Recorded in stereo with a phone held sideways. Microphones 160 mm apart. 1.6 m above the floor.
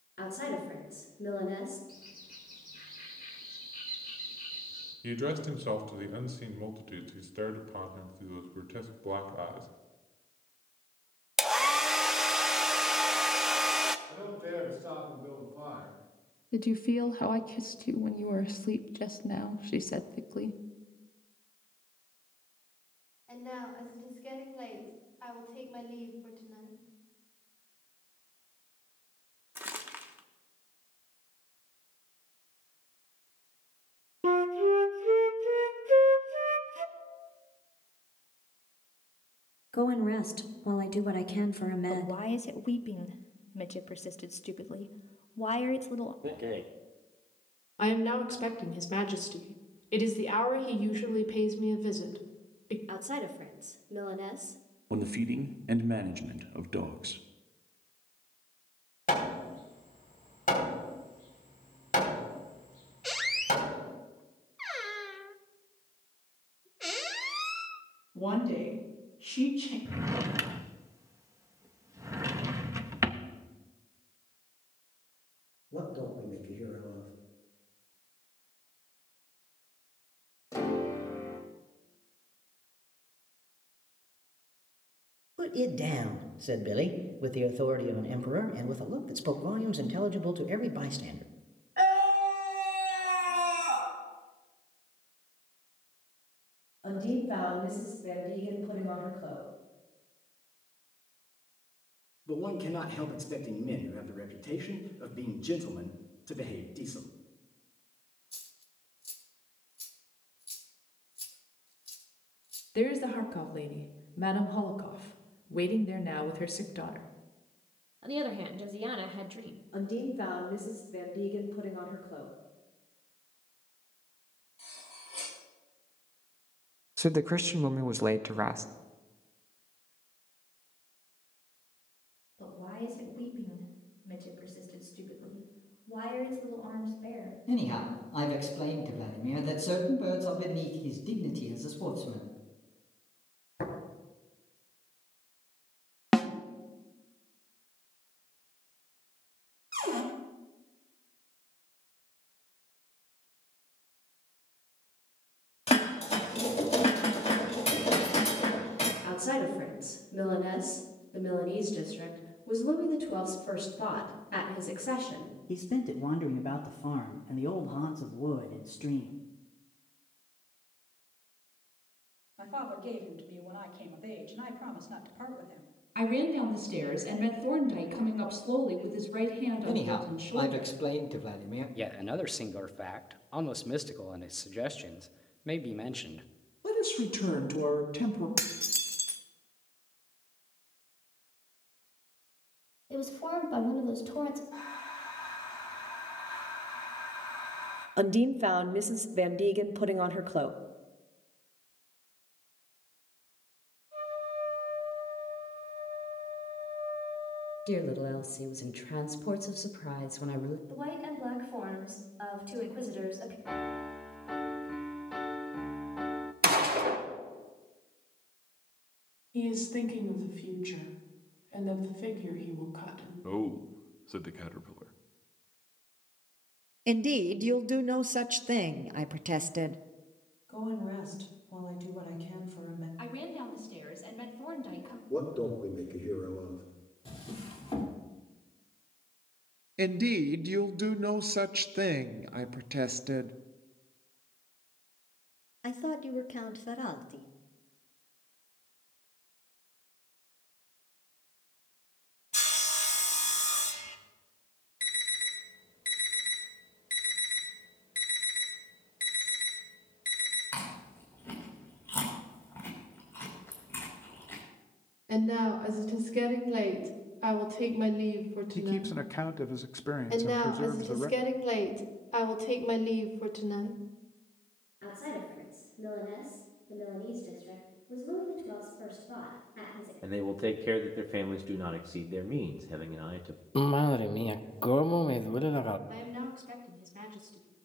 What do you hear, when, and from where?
0.2 s a woman speaking: 90° left, 5.5 m
1.9 s a bird: 70° left (ahead or behind), 3 m
5.0 s a man speaking: 80° right, 1.7 m
11.4 s a hair dryer: 5° right (ahead or behind), 0.6 m
14.1 s a man speaking: 15° right (ahead or behind), 7 m
16.5 s a woman speaking: 65° left (ahead or behind), 0.7 m
23.3 s a woman speaking: 10° left (ahead or behind), 4 m
29.6 s crumpling: 15° right (ahead or behind), 1.1 m
34.2 s a flute: 50° right (ahead or behind), 0.6 m
39.7 s a woman speaking: 70° left (ahead or behind), 1.1 m
41.9 s a woman speaking: 45° left (ahead or behind), 0.7 m
46.2 s a rattle: 85° right, 0.9 m
47.8 s a woman speaking: 45° left (ahead or behind), 1.5 m
52.9 s a woman speaking: 50° right (ahead or behind), 1.1 m
54.9 s a man speaking: 85° right, 0.7 m
59.1 s hammering: 60° left (ahead or behind), 4 m
63.0 s a squeak: centre (ahead or behind), 0.7 m
68.2 s a woman speaking: 40° left (ahead or behind), 3.5 m
69.8 s a drawer: 20° right (ahead or behind), 0.7 m
75.7 s a man speaking: 80° left, 6.5 m
80.5 s a piano: 20° left (ahead or behind), 2.5 m
85.4 s a man speaking: 55° right (ahead or behind), 1.3 m
91.8 s a scream: 90° right, 3 m
96.8 s a woman speaking: 55° left (ahead or behind), 4 m
102.3 s a man speaking: 25° left (ahead or behind), 4.5 m
108.3 s a dropped coin: 35° left (ahead or behind), 1.7 m
112.8 s a woman speaking: 85° left, 1.2 m
118.0 s a woman speaking: 35° right (ahead or behind), 0.9 m
119.7 s a woman speaking: 70° left (ahead or behind), 1.6 m
124.6 s cutlery clinking: 40° left (ahead or behind), 7.5 m
127.0 s a man speaking: 15° right (ahead or behind), 0.5 m
132.4 s a woman speaking: 75° left (ahead or behind), 7 m
137.5 s a man speaking: 45° left (ahead or behind), 3 m
143.6 s tapping: 75° left (ahead or behind), 3.5 m
146.1 s a snare drum: centre (ahead or behind), 0.9 m
149.7 s a cupboard door: 75° right (ahead or behind), 3 m
155.7 s dishes clattering: 40° left (ahead or behind), 1.6 m
159.0 s a woman speaking: 80° left, 3.5 m
165.5 s a man speaking: 50° left (ahead or behind), 0.8 m
172.4 s a woman speaking: 70° right (ahead or behind), 2.5 m
175.9 s a woman speaking: 80° right, 4 m
179.7 s a man speaking: 35° left (ahead or behind), 1.2 m
181.8 s a man speaking: centre (ahead or behind), 0.7 m
186.6 s a woman speaking: 70° left (ahead or behind), 1.4 m
188.4 s dishes clattering: 15° right (ahead or behind), 0.7 m
192.9 s a woman speaking: 35° left (ahead or behind), 2.5 m
194.5 s breathing: 30° left (ahead or behind), 2.5 m
198.0 s a woman speaking: 45° right (ahead or behind), 0.6 m
203.9 s a trumpet: 45° right (ahead or behind), 4.5 m
207.7 s a woman speaking: 85° left, 1.3 m
210.7 s a woman speaking: 10° right (ahead or behind), 4 m
213.4 s a piano: centre (ahead or behind), 0.9 m
216.4 s a gunshot: 75° right (ahead or behind), 1.2 m
219.3 s a woman speaking: 65° left (ahead or behind), 3 m
223.2 s a man speaking: 5° left (ahead or behind), 0.7 m
226.9 s a woman speaking: 55° right (ahead or behind), 0.5 m
230.5 s a woman speaking: 40° left (ahead or behind), 3 m
233.0 s a woman speaking: 35° left (ahead or behind), 4 m
235.1 s a man speaking: 30° left (ahead or behind), 5.5 m
237.1 s a drawer: 35° left (ahead or behind), 2.5 m
239.8 s a woman speaking: 75° right (ahead or behind), 0.5 m
245.6 s a woman speaking: 50° left (ahead or behind), 1.0 m
252.3 s sawing: 50° left (ahead or behind), 0.8 m
254.8 s an alarm: 60° left (ahead or behind), 6 m
260.5 s chewing: 15° left (ahead or behind), 3.5 m
265.1 s a woman speaking: 75° right (ahead or behind), 1.6 m
268.6 s a man speaking: 20° left (ahead or behind), 0.6 m
270.1 s a woman speaking: 45° left (ahead or behind), 1.4 m
274.8 s a woman speaking: 80° left, 5.5 m
280.0 s a man speaking: 20° right (ahead or behind), 0.8 m
283.6 s a cough: 35° left (ahead or behind), 0.5 m
285.9 s a woman speaking: 60° right (ahead or behind), 3.5 m